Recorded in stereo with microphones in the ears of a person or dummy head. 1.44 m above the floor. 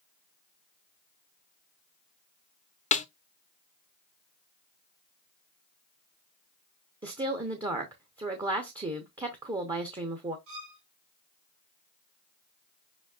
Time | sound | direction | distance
2.9 | a snare drum | 35° left (ahead or behind) | 0.6 m
7.0 | a woman speaking | 20° right (ahead or behind) | 0.8 m
10.5 | a violin | 80° right | 3 m